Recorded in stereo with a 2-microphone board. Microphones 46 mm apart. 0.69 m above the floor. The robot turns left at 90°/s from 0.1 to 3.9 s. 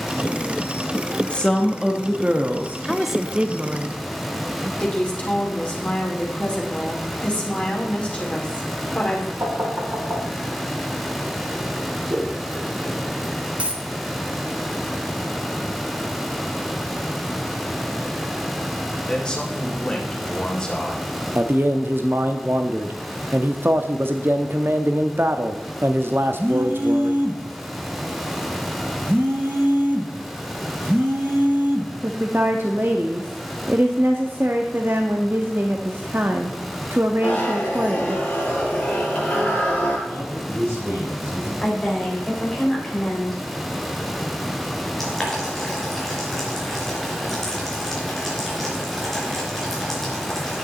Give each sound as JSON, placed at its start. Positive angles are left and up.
{"t": 1.3, "sound": "a woman speaking", "azimuth_deg": 45, "distance_m": 0.9}
{"t": 2.9, "sound": "a woman speaking", "azimuth_deg": 15, "distance_m": 0.6}
{"t": 4.8, "sound": "a woman speaking", "side_deg": 30, "distance_m": 2.5}
{"t": 9.4, "sound": "knocking", "side_deg": -65, "distance_m": 2.5}
{"t": 12.1, "sound": "scissors", "side_deg": -75, "distance_m": 2.5}
{"t": 13.6, "sound": "a dropped coin", "side_deg": -25, "distance_m": 1.4}
{"t": 19.1, "sound": "a man speaking", "side_deg": 20, "distance_m": 2.5}
{"t": 21.4, "sound": "a man speaking", "side_deg": -50, "distance_m": 0.8}
{"t": 26.4, "sound": "a phone buzzing", "side_deg": -55, "distance_m": 1.9}
{"t": 32.0, "sound": "a woman speaking", "side_deg": -50, "distance_m": 0.8}
{"t": 37.2, "sound": "a zipper", "side_deg": 25, "distance_m": 4.5}
{"t": 40.1, "sound": "a man speaking", "side_deg": -45, "distance_m": 4.0}
{"t": 41.6, "sound": "a woman speaking", "side_deg": 10, "distance_m": 3.5}
{"t": 45.0, "sound": "boiling", "side_deg": 5, "distance_m": 3.5}